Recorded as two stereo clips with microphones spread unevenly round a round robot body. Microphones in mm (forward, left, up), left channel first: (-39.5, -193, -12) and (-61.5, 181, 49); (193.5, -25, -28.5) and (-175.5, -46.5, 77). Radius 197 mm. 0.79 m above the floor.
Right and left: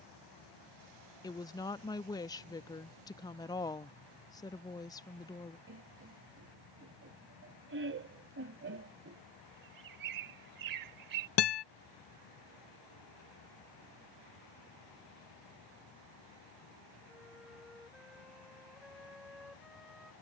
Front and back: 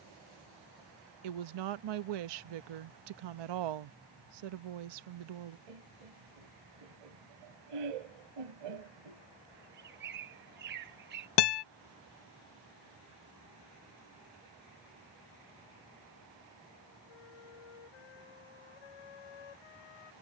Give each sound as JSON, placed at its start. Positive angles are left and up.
{"t": 1.2, "sound": "a woman speaking", "azimuth_deg": -160}
{"t": 5.7, "sound": "laughter", "azimuth_deg": 150}
{"t": 9.5, "sound": "a bird", "azimuth_deg": 125}
{"t": 11.4, "sound": "a guitar", "azimuth_deg": -25}
{"t": 17.1, "sound": "a flute", "azimuth_deg": 5}